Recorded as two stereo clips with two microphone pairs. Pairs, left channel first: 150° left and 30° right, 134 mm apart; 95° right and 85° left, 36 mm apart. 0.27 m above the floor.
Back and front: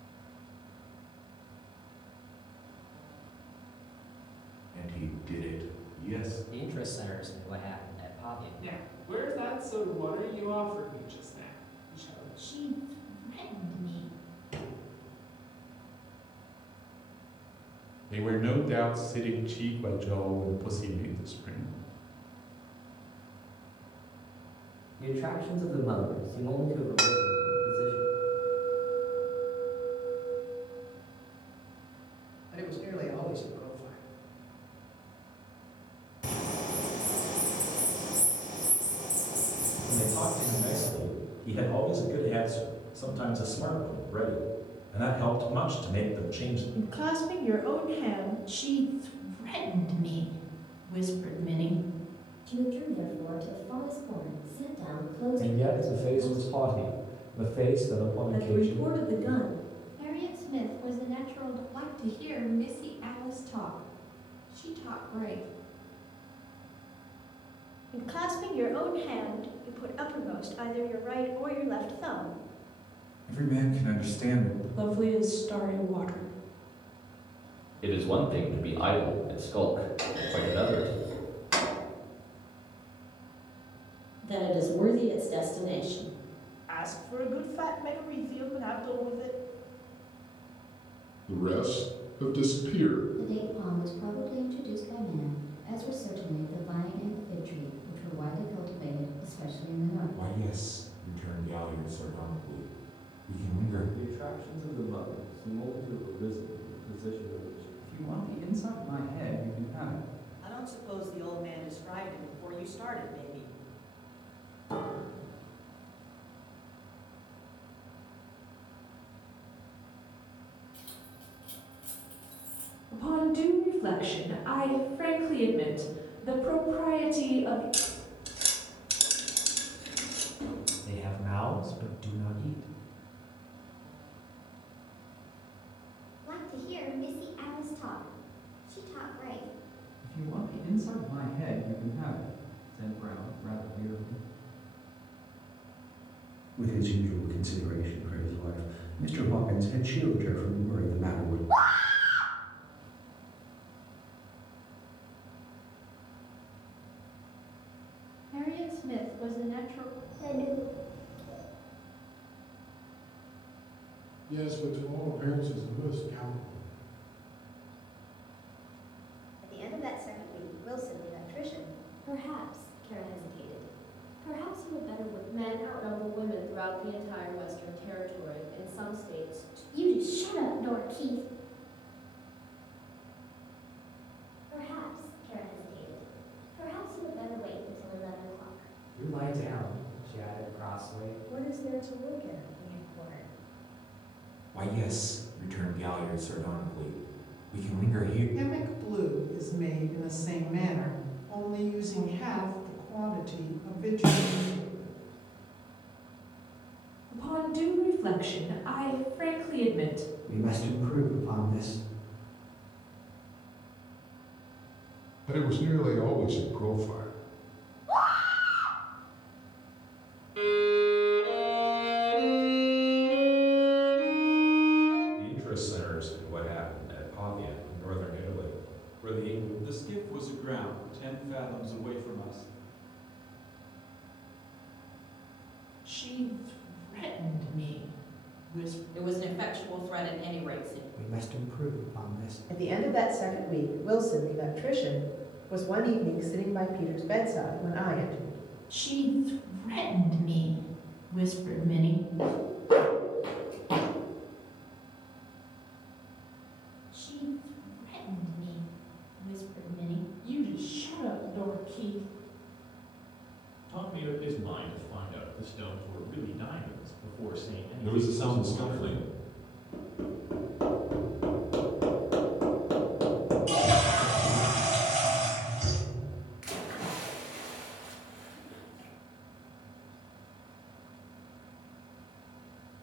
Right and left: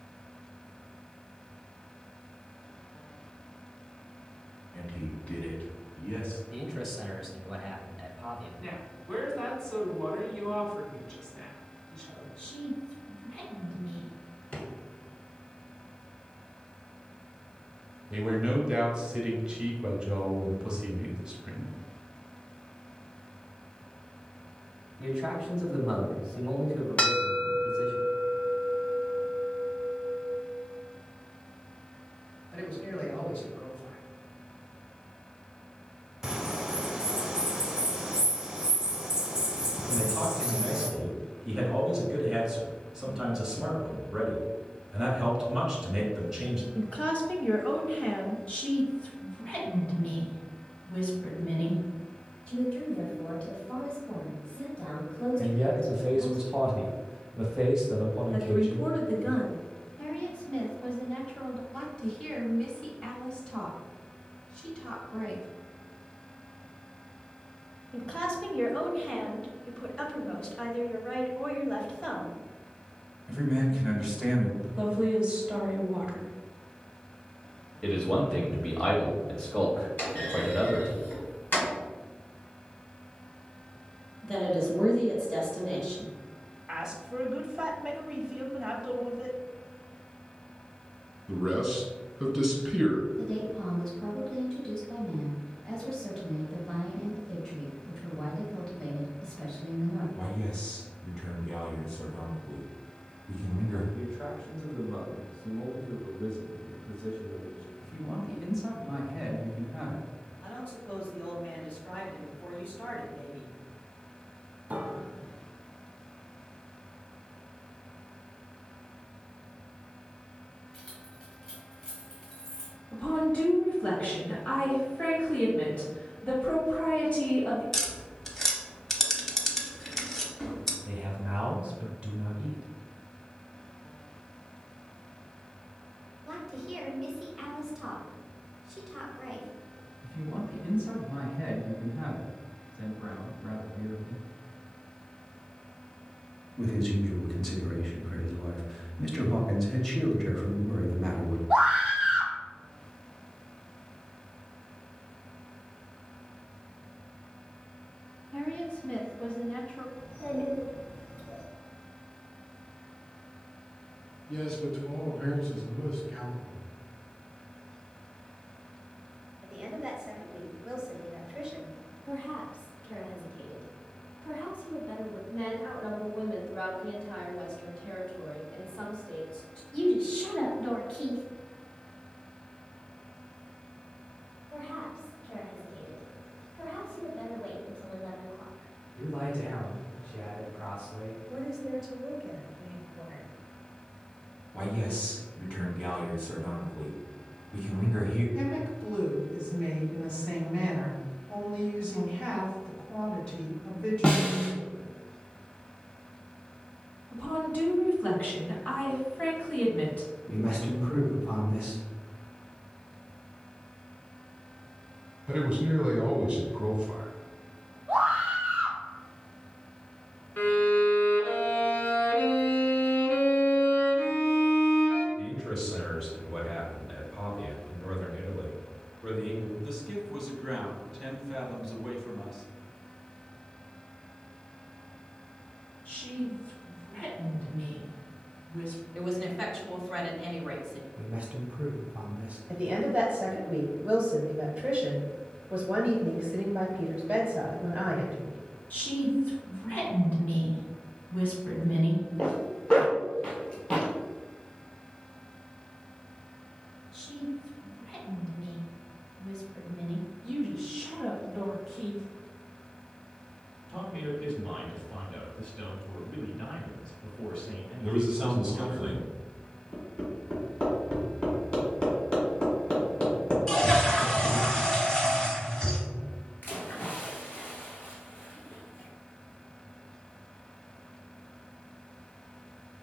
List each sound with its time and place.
4.7 s a man speaking: 140° right, 1.6 m; by 6.4 s 100° right, 1.5 m
6.5 s a man speaking: straight behind, 1.1 m
8.6 s a woman speaking: 35° right, 1.8 m
12.4 s a woman speaking: 55° right, 1.4 m
14.5 s a drawer: 50° right, 1.3 m
18.1 s a man speaking: 65° left, 1.0 m
25.0 s a man speaking: 80° right, 1.6 m
27.0 s a bell: 110° right, 1.3 m
32.5 s a man speaking: 130° right, 1.5 m
36.2 s a bird: 160° left, 0.7 m
39.9 s a man speaking: 150° left, 1.5 m
46.8 s a woman speaking: 85° right, 1.1 m
48.5 s a woman speaking: 120° right, 1.3 m
52.5 s a woman speaking: 50° right, 1.8 m
55.4 s a man speaking: 25° left, 1.2 m
58.3 s a woman speaking: 70° right, 1.4 m
60.0 s a woman speaking: 60° right, 1.3 m
61.7 s a woman speaking: 55° right, 1.3 m
67.9 s a woman speaking: 105° right, 1.0 m
73.3 s a man speaking: 170° right, 1.2 m
74.8 s a woman speaking: 55° left, 1.0 m
77.8 s a man speaking: 70° right, 0.9 m
80.0 s a clunk: 110° right, 1.9 m
84.2 s a woman speaking: 35° right, 1.3 m
86.7 s a woman speaking: 135° left, 1.0 m
91.3 s a man speaking: straight behind, 1.5 m
93.2 s a woman speaking: 160° right, 1.4 m
100.2 s a man speaking: 20° right, 1.6 m
103.9 s a man speaking: 40° right, 1.4 m
107.8 s a man speaking: straight ahead, 0.9 m
110.4 s a man speaking: 115° right, 1.8 m
114.7 s a piano: 110° left, 0.8 m
120.7 s keys jangling: 165° right, 1.6 m
122.9 s a woman speaking: 95° right, 1.2 m
127.7 s tapping: 20° right, 0.8 m
130.8 s a man speaking: 60° left, 1.1 m
136.2 s a woman speaking: 160° left, 0.9 m
140.0 s a man speaking: 95° right, 1.8 m
146.6 s a man speaking: 25° right, 0.9 m
151.5 s a scream: 25° left, 1.1 m
158.3 s a woman speaking: 90° right, 1.3 m
160.0 s a child speaking: 115° right, 1.9 m
164.3 s a man speaking: 25° right, 1.0 m
169.4 s a woman speaking: 85° left, 1.0 m
172.1 s a woman speaking: 120° right, 1.8 m
175.3 s a woman speaking: 65° right, 1.9 m
179.7 s a woman speaking: 145° right, 1.3 m
184.5 s a woman speaking: 130° right, 1.4 m
189.0 s a man speaking: 135° right, 1.8 m
191.3 s a woman speaking: 170° left, 1.0 m
194.5 s a man speaking: 120° right, 1.7 m
198.3 s a woman speaking: 130° right, 1.8 m
204.0 s a snare drum: 145° right, 1.2 m
207.1 s a woman speaking: 95° right, 1.9 m
210.3 s a man speaking: 140° right, 1.8 m
215.3 s a man speaking: 60° left, 1.5 m
217.9 s a scream: 75° left, 1.0 m
220.4 s a violin: 65° right, 0.7 m
225.2 s a man speaking: 40° right, 1.0 m
229.6 s a man speaking: 170° right, 1.8 m
235.8 s a woman speaking: 105° right, 2.0 m
238.9 s a woman speaking: 25° right, 1.0 m
241.0 s a man speaking: 65° left, 1.1 m
242.5 s a woman speaking: 60° left, 1.1 m
248.7 s a woman speaking: 105° right, 1.9 m
252.2 s a zipper: 155° right, 1.2 m
256.9 s a woman speaking: 170° right, 1.6 m
260.2 s a woman speaking: straight behind, 1.3 m
263.7 s a man speaking: 55° right, 1.5 m
267.8 s a man speaking: 160° left, 1.5 m
269.7 s hammering: 150° right, 1.6 m
273.5 s a toilet flushing: 30° right, 1.5 m
276.4 s a splash: 115° right, 1.6 m